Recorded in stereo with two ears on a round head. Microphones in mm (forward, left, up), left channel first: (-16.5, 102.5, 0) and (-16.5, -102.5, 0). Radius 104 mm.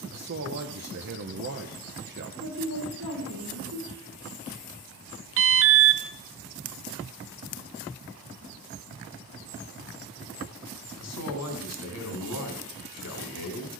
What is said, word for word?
So I like this, the head on the right. So I like this, the head on the right.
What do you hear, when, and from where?
0.1 s a man speaking: 45° right (ahead or behind), 0.9 m
2.4 s a man speaking: 70° right (ahead or behind), 4 m
5.4 s an alarm: 60° right (ahead or behind), 0.6 m
11.0 s a man speaking: 80° left, 2.5 m